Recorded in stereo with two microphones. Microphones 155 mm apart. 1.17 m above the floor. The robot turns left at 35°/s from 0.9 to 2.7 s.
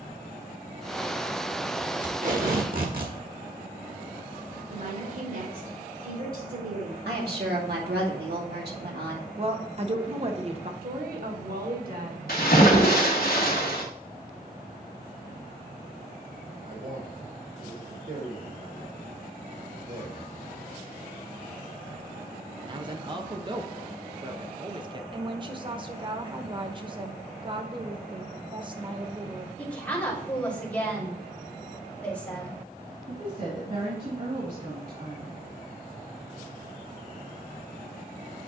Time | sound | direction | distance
2.0 | tape being pulled | 50° right (ahead or behind) | 1.4 m
4.7 | a woman speaking | 65° right (ahead or behind) | 3.5 m
7.0 | a woman speaking | 85° right | 2 m
9.4 | a woman speaking | 40° right (ahead or behind) | 1.0 m
10.8 | a woman speaking | 65° right (ahead or behind) | 1.7 m
12.3 | a splash | 70° left (ahead or behind) | 1.7 m
16.6 | a man speaking | 75° right (ahead or behind) | 3.5 m
22.6 | a man speaking | 30° right (ahead or behind) | 0.7 m
25.1 | a woman speaking | 30° right (ahead or behind) | 0.8 m
29.6 | a woman speaking | 10° left (ahead or behind) | 2.5 m
33.1 | a woman speaking | 55° right (ahead or behind) | 1.9 m